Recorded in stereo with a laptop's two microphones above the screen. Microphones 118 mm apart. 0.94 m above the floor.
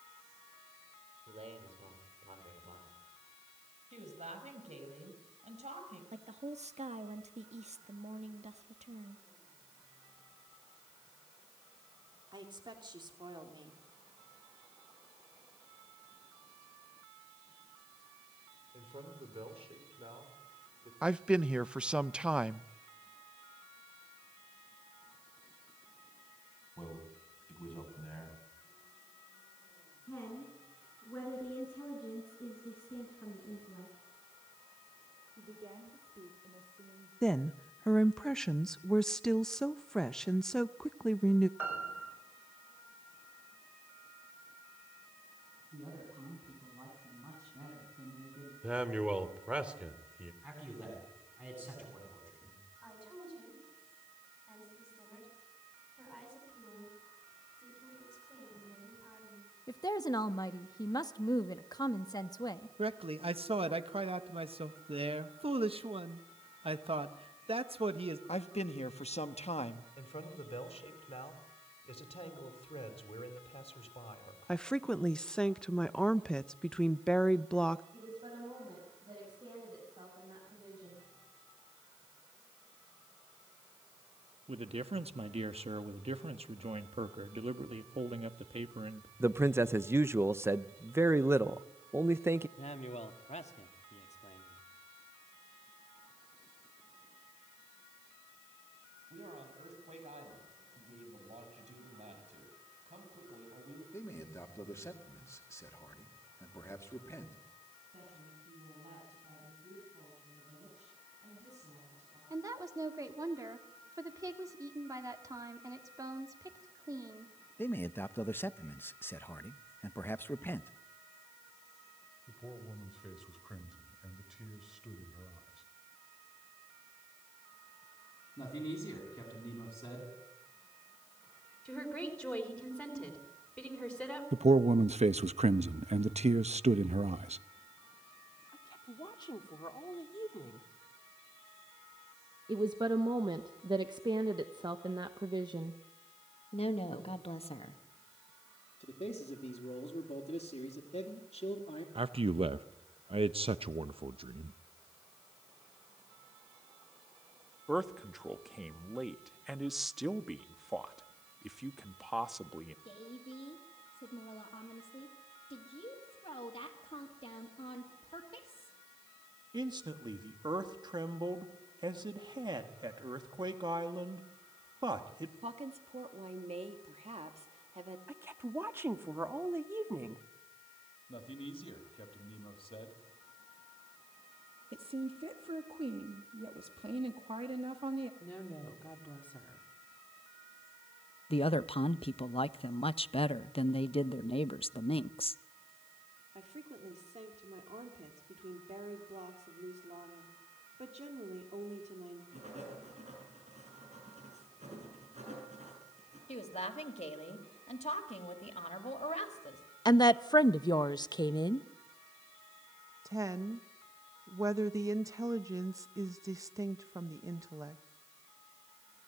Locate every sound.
1.3 s a man speaking: 70° right (ahead or behind), 4 m
3.9 s a woman speaking: 75° right (ahead or behind), 6 m
6.1 s a woman speaking: 70° right (ahead or behind), 1.5 m
12.3 s a woman speaking: 40° right (ahead or behind), 2.5 m
18.7 s a man speaking: 55° right (ahead or behind), 4 m
21.0 s a man speaking: 10° right (ahead or behind), 0.5 m
26.8 s a man speaking: 15° left (ahead or behind), 8 m
30.1 s a woman speaking: 15° left (ahead or behind), 10 m
35.4 s a woman speaking: 40° right (ahead or behind), 3 m
37.2 s a woman speaking: 5° left (ahead or behind), 0.6 m
41.6 s a piano: 15° right (ahead or behind), 5.5 m
45.7 s a woman speaking: 25° right (ahead or behind), 7.5 m
48.6 s a man speaking: 10° right (ahead or behind), 2.5 m
50.4 s a man speaking: 15° right (ahead or behind), 8.5 m
52.8 s a woman speaking: 10° right (ahead or behind), 6.5 m
59.7 s a woman speaking: 35° left (ahead or behind), 1.3 m
62.8 s a man speaking: 55° right (ahead or behind), 1.2 m
68.3 s a man speaking: 65° left (ahead or behind), 0.9 m
70.0 s a man speaking: 60° left (ahead or behind), 3.5 m
74.5 s a woman speaking: 5° left (ahead or behind), 0.6 m
77.9 s a woman speaking: 45° right (ahead or behind), 7.5 m
84.5 s a man speaking: 60° right (ahead or behind), 1.1 m
89.2 s a man speaking: 20° right (ahead or behind), 0.6 m
92.6 s a man speaking: 70° left (ahead or behind), 1.4 m
99.1 s a man speaking: 70° right (ahead or behind), 6.5 m
103.9 s a man speaking: 25° left (ahead or behind), 2 m
107.9 s a woman speaking: 75° right (ahead or behind), 9 m
112.3 s a woman speaking: 30° right (ahead or behind), 1.7 m
117.6 s a man speaking: 20° left (ahead or behind), 0.7 m
122.3 s a man speaking: 5° right (ahead or behind), 3.5 m
128.4 s a man speaking: 25° left (ahead or behind), 8.5 m
131.7 s a woman speaking: 10° left (ahead or behind), 3.5 m
134.3 s a man speaking: 70° right (ahead or behind), 0.7 m
138.5 s a woman speaking: 40° left (ahead or behind), 2 m
142.5 s a woman speaking: 40° right (ahead or behind), 0.9 m
146.5 s a woman speaking: 55° left (ahead or behind), 1.4 m
148.8 s a man speaking: 60° left (ahead or behind), 1.9 m
151.9 s a man speaking: 55° right (ahead or behind), 0.6 m
157.7 s a man speaking: centre (ahead or behind), 1.0 m
162.8 s a woman speaking: 45° left (ahead or behind), 1.9 m
169.5 s a man speaking: 40° right (ahead or behind), 1.4 m
175.4 s a woman speaking: 65° right (ahead or behind), 1.7 m
178.1 s a woman speaking: 20° right (ahead or behind), 1.5 m
181.1 s a man speaking: 50° left (ahead or behind), 2.5 m
184.7 s a woman speaking: 55° right (ahead or behind), 1.6 m
188.2 s a woman speaking: 15° left (ahead or behind), 2.0 m
191.3 s a woman speaking: 55° left (ahead or behind), 0.6 m
196.3 s a woman speaking: 70° right (ahead or behind), 2.5 m
202.3 s writing: 75° right (ahead or behind), 7 m
206.3 s a woman speaking: 70° left (ahead or behind), 2.5 m
209.8 s a woman speaking: 35° left (ahead or behind), 0.7 m
213.1 s a woman speaking: 30° right (ahead or behind), 1.0 m